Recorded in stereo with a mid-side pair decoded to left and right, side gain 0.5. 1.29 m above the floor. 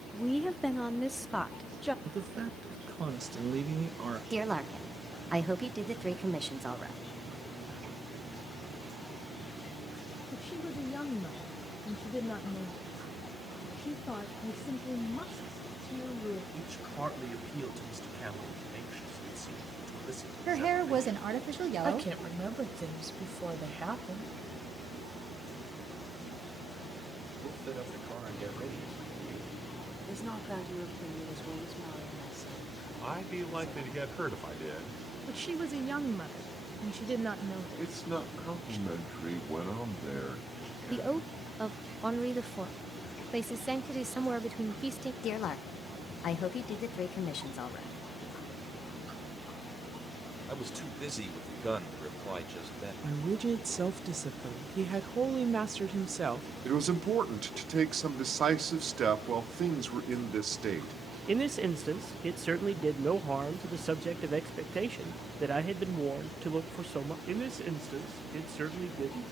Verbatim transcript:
We have been on this spot. Just the fact of Coniston leaving the Ark. Dear Larkin, I hope you did the three commissions all right. But she was a young mother, and she did not know this. She thought you simply must stick to your rule. Each partly appealed to Mister Cameron, anxious it seemed to listen. Her hair was an artificial yellow. I can't remember things before they happened. We'll fit up the car and get ready. It's not that your opinion as well as mine, myself. I'd be likely to get hurt if I did. But she was a young mother, and she did not know this. It's not complimentary when I'm there. The oath of Henri the Fourth places sanctity somewhere between feasting. Dear Larkin, I hope you did the three commissions all right. I was too busy with the gun to reply just then. By rigid self-discipline, he had wholly mastered himself. It was important to take some decisive step while things were in this state. In this instance, it certainly did no harm to the subject of expectation that I had been warned to look for so much. In this instance, it certainly didn't.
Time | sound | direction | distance
0.1 | a woman speaking | 5° left | 0.9 m
2.0 | a man speaking | 40° right | 0.9 m
4.3 | a woman speaking | 15° right | 1.1 m
10.3 | a woman speaking | 20° left | 0.9 m
16.5 | a man speaking | 10° right | 3 m
20.5 | a woman speaking | 60° right | 0.7 m
21.8 | a woman speaking | 25° right | 3 m
27.4 | a man speaking | 45° right | 5 m
30.1 | a woman speaking | 5° right | 2.5 m
33.0 | a man speaking | 10° right | 1.6 m
35.3 | a woman speaking | 25° right | 0.7 m
37.8 | a man speaking | 10° right | 1.6 m
40.9 | a woman speaking | 10° right | 0.6 m
45.2 | a woman speaking | 60° left | 0.9 m
50.5 | a man speaking | 15° right | 1.6 m
53.0 | a woman speaking | 35° right | 0.7 m
56.6 | a man speaking | 50° right | 1.6 m
61.3 | a man speaking | 30° right | 0.5 m
67.3 | a man speaking | 45° right | 1.1 m